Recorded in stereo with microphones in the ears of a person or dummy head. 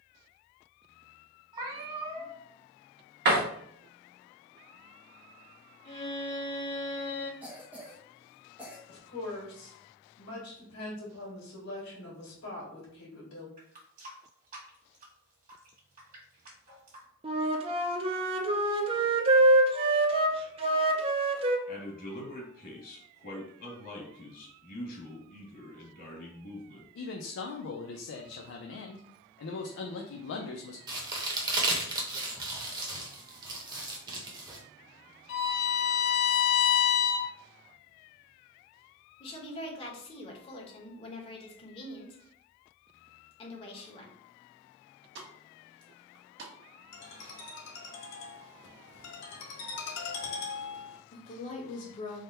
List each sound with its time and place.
1.5 s a cat meowing: 30° right (ahead or behind), 1.6 m
3.2 s a door slam: 55° right (ahead or behind), 1.2 m
5.8 s a violin: 35° left (ahead or behind), 0.7 m
7.4 s a cough: 10° right (ahead or behind), 0.6 m
8.9 s a woman speaking: 75° left (ahead or behind), 1.5 m
13.6 s a running tap: 50° right (ahead or behind), 1.5 m
17.2 s a flute: 30° right (ahead or behind), 0.5 m
21.7 s a man speaking: 45° left (ahead or behind), 2 m
26.9 s a man speaking: 65° left (ahead or behind), 0.5 m
30.9 s a crack: 25° right (ahead or behind), 1.0 m
35.3 s a violin: 65° left (ahead or behind), 0.8 m
39.2 s a woman speaking: 30° left (ahead or behind), 1.1 m
45.1 s a pop: 65° right (ahead or behind), 1.1 m
46.9 s a ringtone: 80° left, 1.4 m
51.1 s a woman speaking: 35° left (ahead or behind), 0.6 m